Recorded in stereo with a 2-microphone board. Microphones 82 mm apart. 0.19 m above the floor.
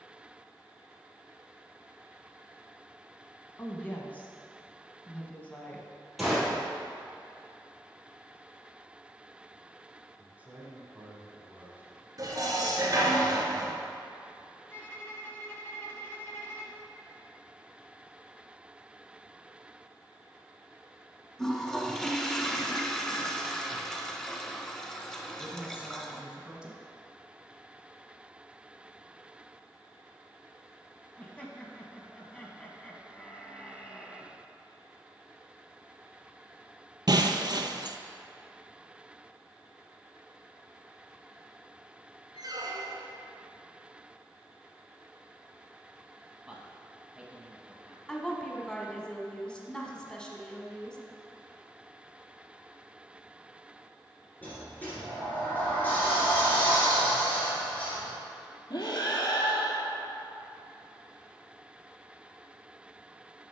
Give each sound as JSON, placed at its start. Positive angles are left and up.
{"t": 3.6, "sound": "a woman speaking", "side_deg": 20, "distance_m": 1.1}
{"t": 6.2, "sound": "a gunshot", "side_deg": 0, "distance_m": 2.5}
{"t": 10.2, "sound": "a man speaking", "side_deg": -20, "distance_m": 1.1}
{"t": 12.2, "sound": "dishes clattering", "side_deg": -50, "distance_m": 1.5}
{"t": 14.7, "sound": "a violin", "side_deg": 30, "distance_m": 0.8}
{"t": 21.4, "sound": "a toilet flushing", "side_deg": 10, "distance_m": 1.0}
{"t": 25.4, "sound": "a man speaking", "side_deg": -15, "distance_m": 1.3}
{"t": 31.2, "sound": "laughter", "side_deg": 15, "distance_m": 1.1}
{"t": 37.1, "sound": "breaking glass", "side_deg": -60, "distance_m": 0.5}
{"t": 42.3, "sound": "a squeak", "side_deg": -60, "distance_m": 0.7}
{"t": 46.5, "sound": "a man speaking", "side_deg": -10, "distance_m": 1.0}
{"t": 48.1, "sound": "a woman speaking", "side_deg": 10, "distance_m": 1.1}
{"t": 54.4, "sound": "a sliding door", "side_deg": 20, "distance_m": 2.5}
{"t": 58.7, "sound": "breathing", "side_deg": 60, "distance_m": 1.0}